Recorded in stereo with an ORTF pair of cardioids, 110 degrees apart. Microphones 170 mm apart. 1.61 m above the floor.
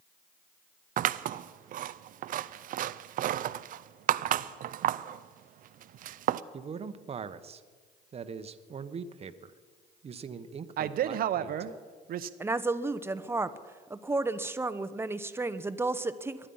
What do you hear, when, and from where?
1.0 s scissors: 55° right, 0.5 m
6.5 s a man speaking: 40° right, 1.0 m
10.8 s a man speaking: 60° right, 0.9 m
12.4 s a woman speaking: 15° right, 0.9 m